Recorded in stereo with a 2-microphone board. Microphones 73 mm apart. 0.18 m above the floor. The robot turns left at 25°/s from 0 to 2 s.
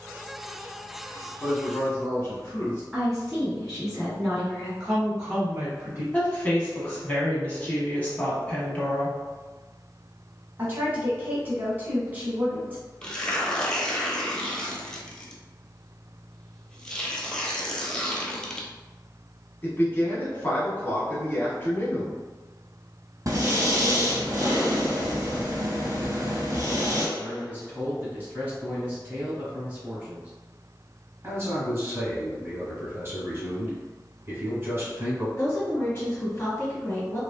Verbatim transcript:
But as regards knowledge and truth, I see, she said, nodding her head. Come, come, my pretty. That face looks very mischievous, thought Pandora. I tried to get Kate to go too, but she wouldn't. It began at five o'clock in the afternoon. Telemachus told the distressed boy this tale of her misfortunes. As I was saying, the other professor resumed, if you'll just think of... Those are the merchants who thought they could write what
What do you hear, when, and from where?
1.4 s a man speaking: 30° left (ahead or behind), 1.5 m
2.9 s a woman speaking: 5° right (ahead or behind), 1.4 m
4.8 s a woman speaking: 25° right (ahead or behind), 1.4 m
6.1 s a woman speaking: 20° left (ahead or behind), 1.2 m
10.6 s a woman speaking: 25° right (ahead or behind), 1.1 m
13.0 s tearing paper: 10° left (ahead or behind), 0.7 m
19.6 s a man speaking: 30° left (ahead or behind), 1.1 m
23.3 s breathing: 45° right (ahead or behind), 1.3 m
27.1 s a man speaking: 25° right (ahead or behind), 1.8 m
31.2 s a man speaking: 30° right (ahead or behind), 1.6 m
35.4 s a woman speaking: 25° left (ahead or behind), 2.0 m